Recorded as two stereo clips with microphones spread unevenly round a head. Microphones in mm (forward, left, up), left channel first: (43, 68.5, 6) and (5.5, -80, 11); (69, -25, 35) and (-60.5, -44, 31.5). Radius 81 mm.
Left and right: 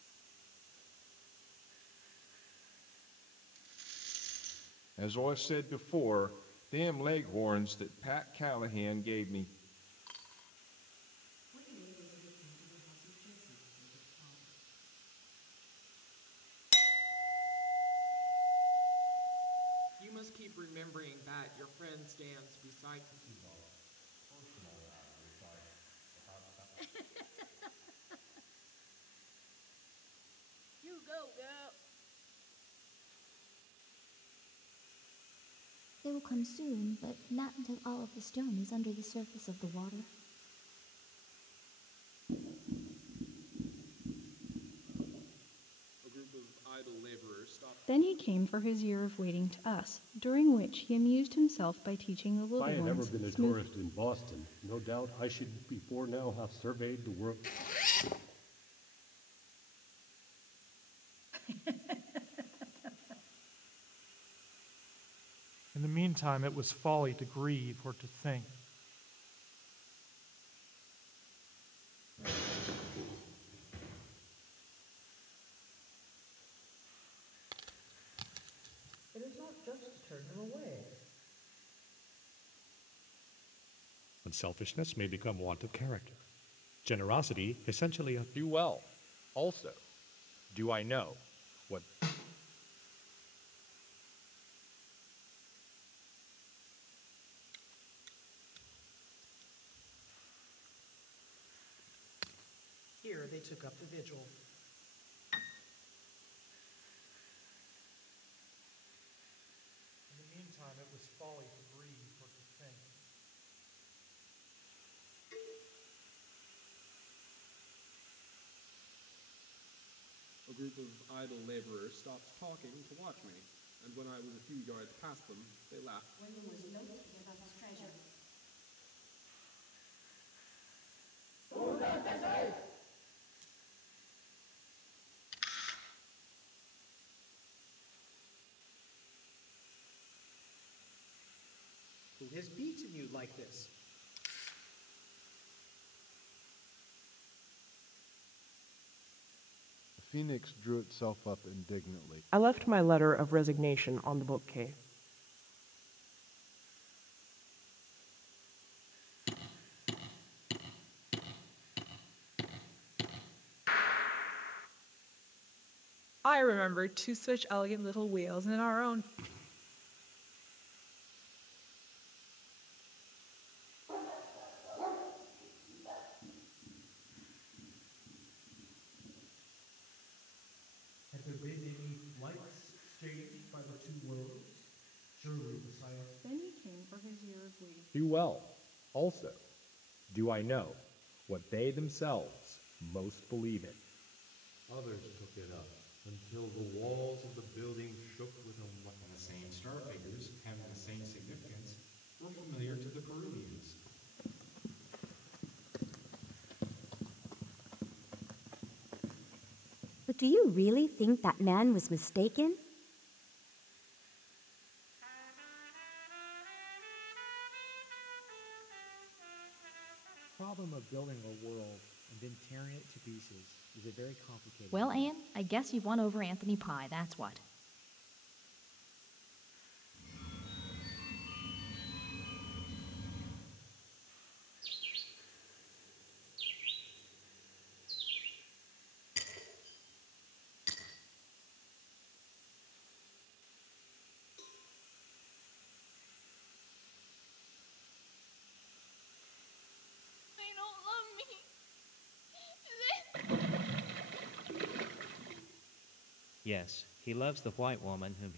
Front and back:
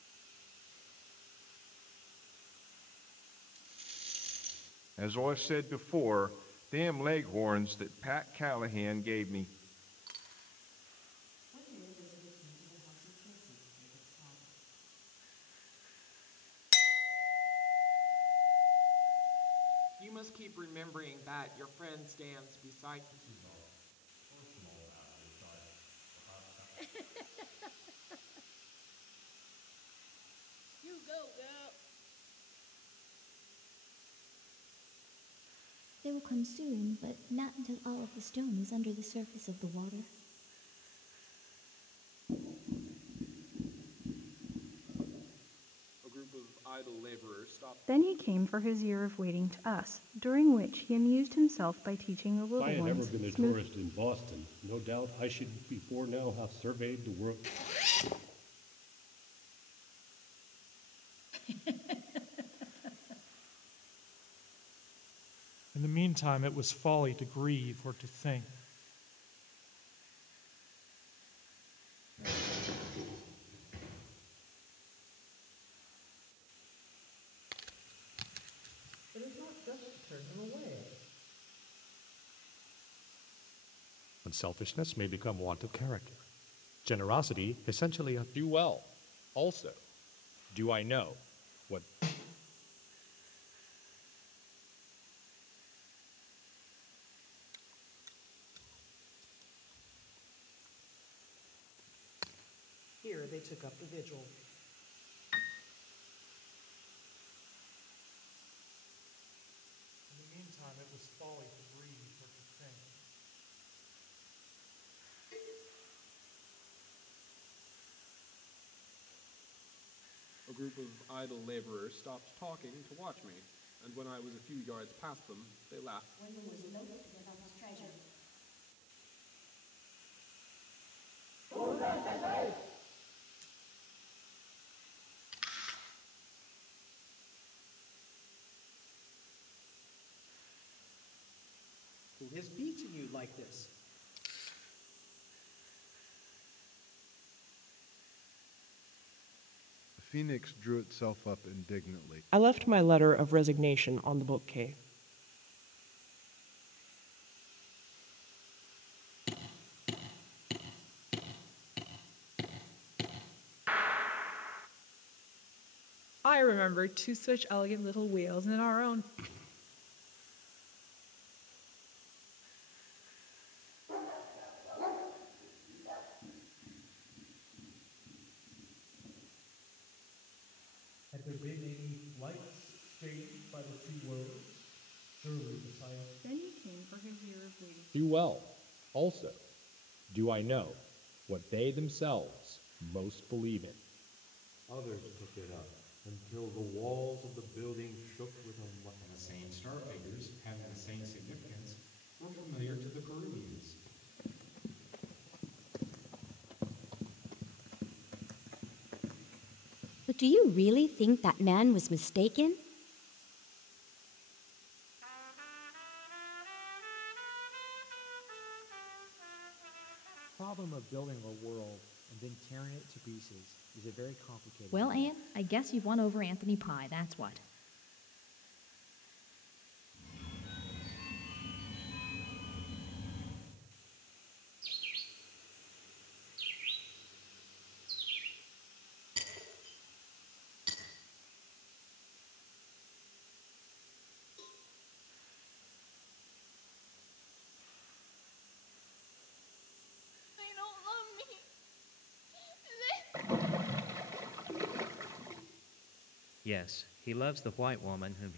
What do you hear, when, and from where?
3.5 s a rattle: 125° right, 4.5 m
5.0 s a man speaking: 115° left, 1.0 m
10.1 s a dropped coin: 160° left, 2.0 m
11.5 s a woman speaking: 100° left, 9.5 m
16.7 s a clink: 25° left, 0.9 m
20.0 s a woman speaking: 95° right, 3 m
23.1 s a man speaking: 170° left, 8.5 m
26.8 s a giggle: 95° left, 1.3 m
30.8 s a child speaking: 25° right, 1.4 m
36.0 s a woman speaking: 145° left, 1.1 m
42.3 s tapping: 135° right, 5 m
46.0 s a man speaking: 100° right, 2.5 m
47.9 s a woman speaking: 120° left, 0.7 m
52.6 s a man speaking: 145° left, 1.4 m
57.4 s a zipper: 45° left, 1.1 m
61.3 s a giggle: 30° right, 1.6 m
65.8 s a man speaking: 25° right, 0.6 m
72.2 s breaking glass: 155° left, 9.5 m
77.5 s crumpling: 170° right, 1.4 m
79.1 s a woman speaking: 175° left, 4 m
84.2 s a man speaking: 55° left, 0.8 m
88.3 s a man speaking: straight ahead, 0.5 m
92.0 s a snare drum: 55° left, 2.5 m
97.5 s chewing: 110° right, 1.7 m
103.0 s a man speaking: 80° left, 3.5 m
105.3 s a piano: 35° left, 1.1 m
110.1 s a man speaking: 175° left, 5 m
115.3 s a cowbell: 75° left, 6.5 m
120.5 s a man speaking: 90° right, 1.5 m
126.2 s a woman speaking: 55° left, 9 m
131.5 s a shout: 115° left, 1.9 m
133.4 s scissors: 170° left, 9.5 m
135.3 s a camera shutter: 105° left, 5 m
142.2 s a man speaking: 50° left, 3 m
144.2 s a camera shutter: 70° left, 4 m
150.0 s a man speaking: 15° left, 0.5 m
152.3 s a woman speaking: straight behind, 0.5 m
159.3 s hammering: 95° left, 6 m
163.7 s a gunshot: 110° left, 1.2 m
166.2 s a woman speaking: 15° right, 0.8 m
169.2 s writing: 175° right, 9 m
173.9 s a dog barking: 165° left, 8.5 m
176.2 s tapping: 105° left, 9 m
181.1 s a man speaking: 90° left, 6.5 m
186.2 s a woman speaking: 170° right, 2.5 m
187.9 s a man speaking: 145° left, 0.6 m
194.7 s a man speaking: 85° left, 3 m
199.0 s a man speaking: 55° left, 9.5 m
203.9 s running footsteps: 45° left, 5 m; by 209.9 s 170° right, 5.5 m
210.1 s a woman speaking: 5° left, 0.5 m
215.0 s a trumpet: 145° right, 3.5 m
220.4 s a man speaking: 55° left, 0.9 m
224.7 s a woman speaking: 15° right, 1.0 m
229.9 s a phone ringing: 60° left, 5.5 m
234.6 s a bird: 165° right, 1.6 m
239.2 s breaking glass: 130° left, 7 m
244.4 s a cowbell: 70° left, 5 m
250.4 s crying: 50° left, 0.8 m
253.1 s a splash: 105° right, 1.8 m
256.4 s a man speaking: 30° left, 0.7 m